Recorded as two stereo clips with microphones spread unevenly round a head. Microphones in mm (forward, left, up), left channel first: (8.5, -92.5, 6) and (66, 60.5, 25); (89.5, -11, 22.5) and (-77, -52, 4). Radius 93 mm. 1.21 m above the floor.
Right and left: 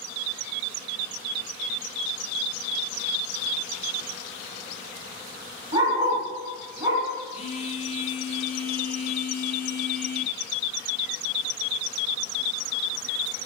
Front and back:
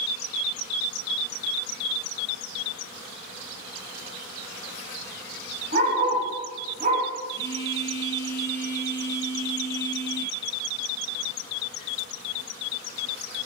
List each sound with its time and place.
5.7 s a dog barking: 135° left, 3.5 m
7.3 s a phone buzzing: 55° right, 1.6 m